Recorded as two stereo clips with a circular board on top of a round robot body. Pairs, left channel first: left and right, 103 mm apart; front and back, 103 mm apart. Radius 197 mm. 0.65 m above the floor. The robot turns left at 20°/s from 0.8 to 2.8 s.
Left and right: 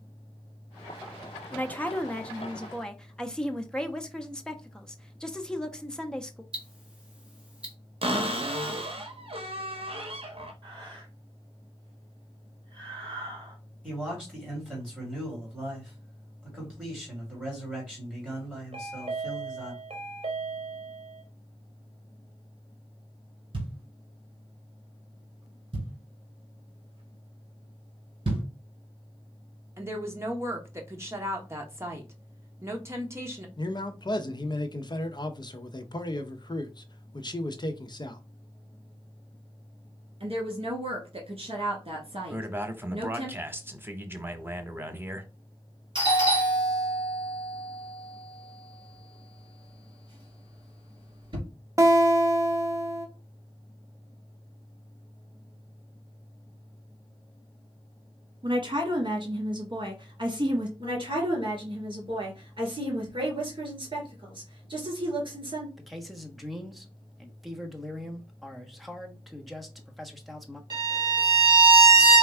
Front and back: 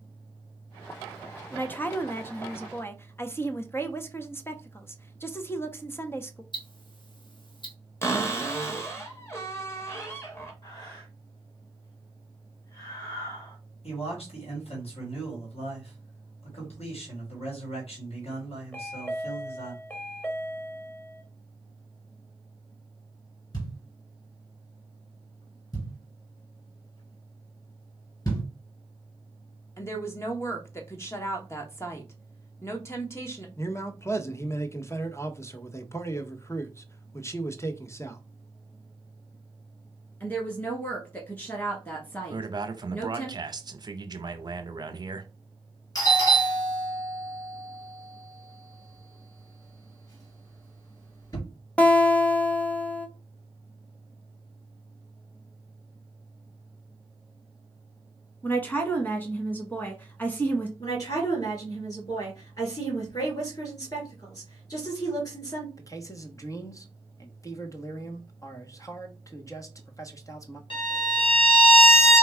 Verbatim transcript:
When I try to imagine him as a boy, I see him with gray whiskers and spectacles, just as he looks in Sunday school. He watched the infant's renewal of life, a completion of the resurrection begun by himself, fill his eye. And there was no work that could shut out that sight. No temptation. Near Mount Pleasant, he met a Confederate officer with a party of recruits, which he was taking south. And there was no work that could shut out that sight. Heard about it from the no broadcasts and figured you might land around here. When I try to imagine him as a boy, I see him with when I try to imagine him as a boy, I see him with gray whiskers and spectacles, just as he looks in sun. The cases of dreams and fever delirium are as hard to adjust to Professor Stout's mind.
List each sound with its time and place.
1.5 s a woman speaking: 45° left, 0.9 m; by 6.4 s 20° left, 0.9 m
6.5 s ticking: 10° right, 1.6 m
8.0 s a cupboard door: 65° right, 1.0 m
10.6 s breathing: 45° right, 2.5 m
13.8 s a man speaking: 10° right, 2 m
18.7 s a chime: 70° right, 1.0 m
23.5 s a thud: 50° right, 3 m
29.8 s a woman speaking: 45° right, 1.1 m
33.6 s a man speaking: 55° left, 0.9 m
40.2 s a woman speaking: 60° right, 1.9 m
42.3 s a man speaking: 150° right, 1.0 m
46.0 s a doorbell: 50° right, 3 m
51.8 s a guitar: 65° right, 1.0 m
58.4 s a woman speaking: 70° right, 1.7 m
60.8 s a woman speaking: 50° right, 3 m
65.8 s a man speaking: straight ahead, 1.2 m
70.7 s a violin: 40° right, 0.9 m